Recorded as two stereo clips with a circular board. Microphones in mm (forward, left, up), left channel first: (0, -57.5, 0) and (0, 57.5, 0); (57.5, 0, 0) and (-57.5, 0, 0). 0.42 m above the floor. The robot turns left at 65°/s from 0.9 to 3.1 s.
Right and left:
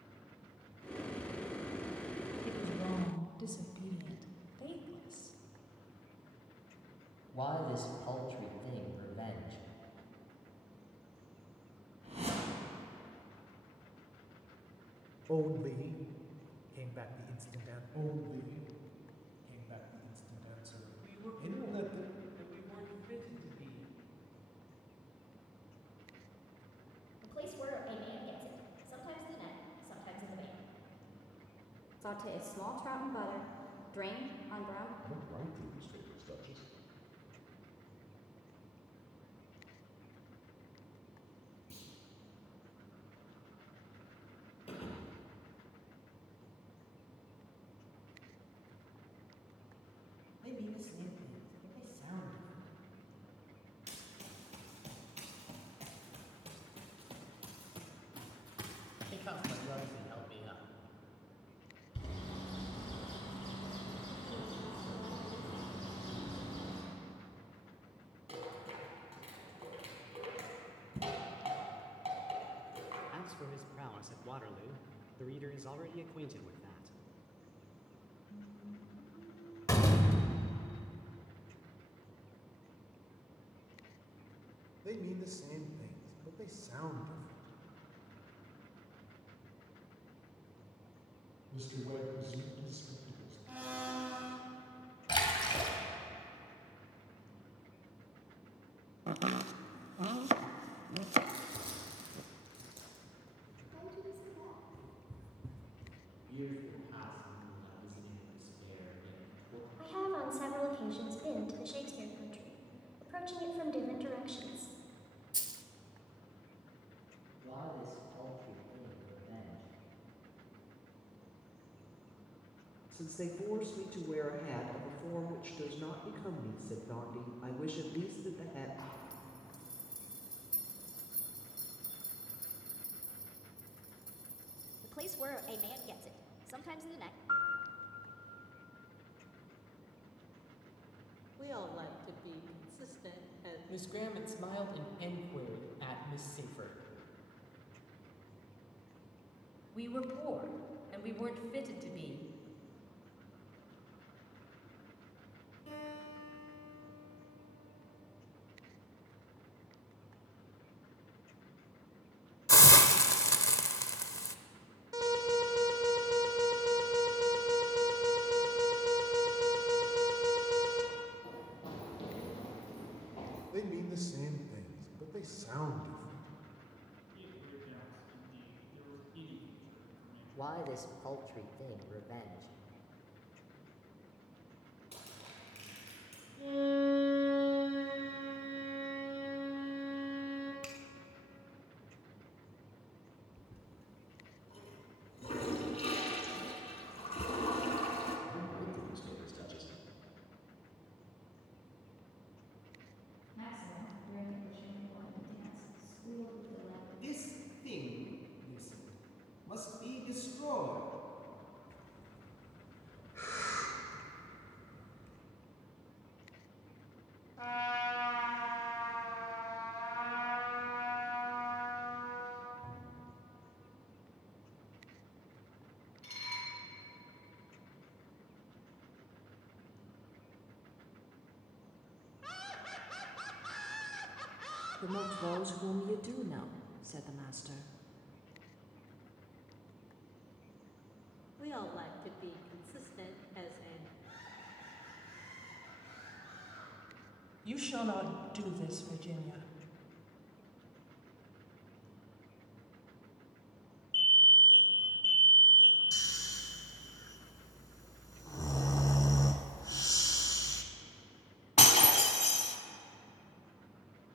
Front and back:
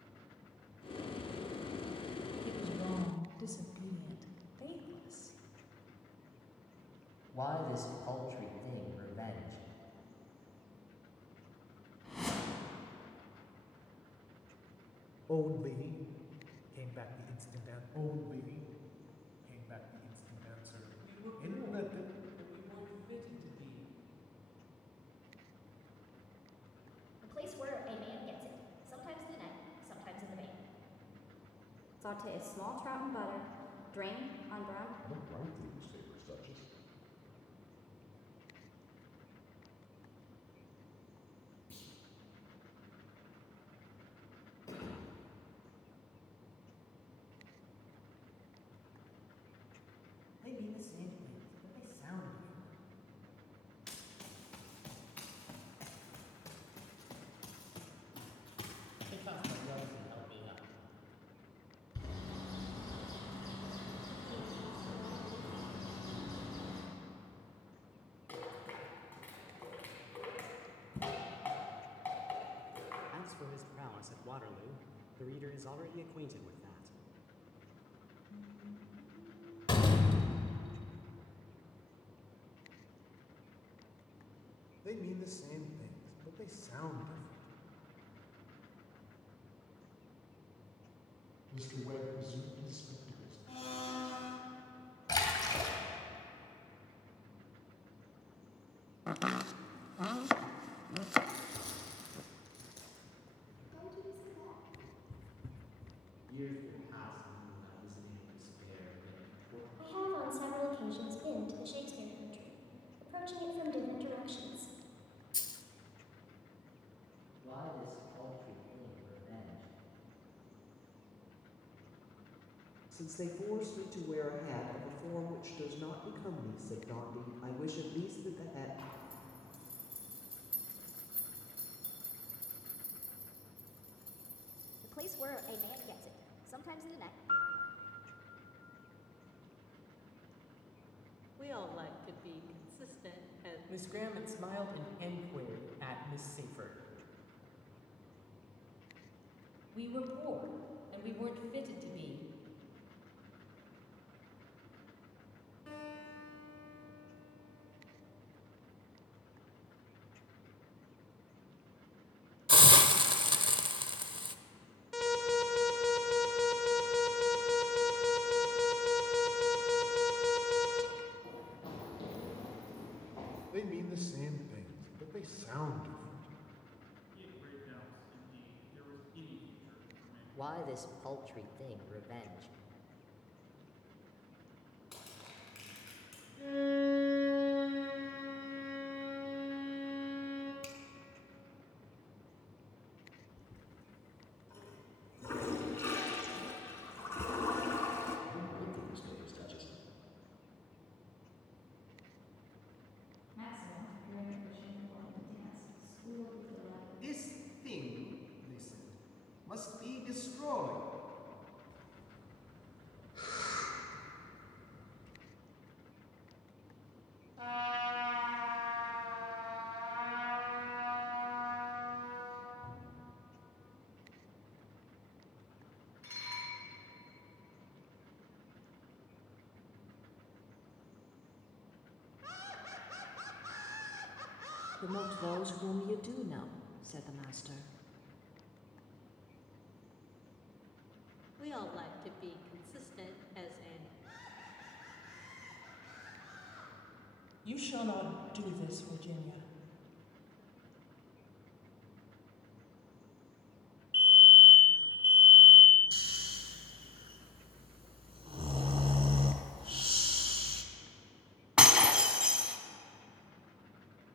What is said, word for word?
It was wrong, disobedient, faithless. Why this paltry thing, revenge? Only, came back the instant answer. Only, came back the instant answer. We were in that we weren't fitted to be. The place where a man gets it. Sometimes in the net, sometimes in the rain. Saute a small trout in butter, drain on brown. I don't write the newspapers, Duchess. They mean the same thing, but they sound different. It sounds like Rose can help me out. As for his prowess at Waterloo, the reader is already acquainted with that. They mean the same things, but they sound different. Mister Webb presumed his spectacles. Years will pass and I was in despair. I have on several occasions been to the Shakespeare country, approaching it from different directions. Why this paltry thing, revenge? Since they force me to wear a hat of a form which does not become me, said Dondi, I wish at least that the hat... The place where a man gets it, sometimes in the neck. We all like to be consistent and... Miss Graham smiled in enquiry at Miss Seyfert. We were poor, and we weren't fitted to be. They mean the same things, but they sound different. Why this paltry thing, revenge? This thing, listen, must be destroyed. Promote those whom you do know, said the master. We all like to be consistent as an... You shall not do this, Virginia.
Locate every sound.
2.4 s a woman speaking: 10° right, 1.5 m; by 5.4 s 50° right, 1.5 m
7.3 s a man speaking: 60° right, 2.5 m
12.0 s a whoosh: 85° left, 3 m
15.3 s a man speaking: 45° left, 1.2 m
17.9 s a man speaking: 105° left, 2 m
21.0 s a woman speaking: 165° left, 2 m
27.2 s a woman speaking: 95° right, 2 m
32.0 s a woman speaking: 50° right, 1.0 m
35.0 s a man speaking: 50° left, 1.3 m
41.7 s a clunk: 75° left, 6 m
44.7 s a thud: 60° right, 3 m
50.4 s a man speaking: 70° left, 2 m
53.9 s running footsteps: 85° left, 3.5 m; by 59.9 s 25° left, 3 m
59.1 s a man speaking: 175° right, 2.5 m
62.0 s a bird: 55° right, 4 m
68.3 s a rattle: 75° left, 3 m
73.1 s a man speaking: 155° left, 0.9 m
78.3 s singing: 35° right, 2.5 m
79.7 s a door slam: 35° right, 1.1 m
84.8 s a man speaking: 45° left, 1.4 m
91.5 s a man speaking: 100° left, 4 m
93.5 s a blender: 15° left, 2 m
95.1 s a splash: 50° right, 2.5 m
99.1 s chopping: 95° left, 0.5 m
101.2 s crumpling: 50° left, 4 m
104.7 s footsteps: 135° left, 2.5 m; by 106.0 s 160° left, 2 m
106.3 s a man speaking: 120° left, 4.5 m
109.8 s a woman speaking: 170° left, 1.9 m
115.3 s a dropped coin: 45° left, 0.7 m
117.4 s a man speaking: 75° left, 4.5 m
122.9 s a woman speaking: 25° right, 1.3 m
128.8 s a zipper: 140° right, 3.5 m
134.8 s a woman speaking: straight ahead, 0.8 m
137.3 s a piano: 145° left, 2.0 m
141.4 s a woman speaking: 115° left, 1.2 m
143.7 s a man speaking: 115° right, 1.7 m
149.7 s a woman speaking: straight behind, 2 m
155.7 s a guitar: 85° right, 4 m
162.5 s a hiss: 145° right, 0.6 m
164.9 s an alarm: 90° left, 2 m
171.2 s running footsteps: 45° right, 4 m; by 173.4 s 65° right, 5 m
173.5 s a man speaking: 110° left, 1.5 m
177.1 s a man speaking: 75° left, 4 m
180.3 s a man speaking: 90° right, 1.0 m
184.9 s crushing: 90° left, 4.5 m
186.4 s a violin: 70° left, 3.5 m
190.6 s a finger snap: 170° left, 2.0 m
193.4 s a toilet flushing: 70° right, 1.8 m
198.3 s a man speaking: 40° right, 4.5 m
203.3 s a woman speaking: 70° right, 4.5 m
207.0 s a man speaking: 85° right, 2.5 m
211.7 s breathing: 30° right, 2 m
217.4 s a trumpet: 145° right, 2.5 m
222.6 s a cupboard door: 155° left, 3.5 m
226.0 s dishes clattering: 115° right, 3.5 m
232.2 s laughter: 170° right, 1.1 m
234.8 s a woman speaking: 55° left, 0.8 m
241.4 s a woman speaking: 80° right, 1.4 m
244.0 s laughter: 90° right, 2.5 m
247.4 s a woman speaking: 5° left, 1.9 m
253.9 s a fire alarm: 120° left, 3 m
255.9 s snoring: 150° right, 1.1 m
261.6 s breaking glass: 100° right, 1.0 m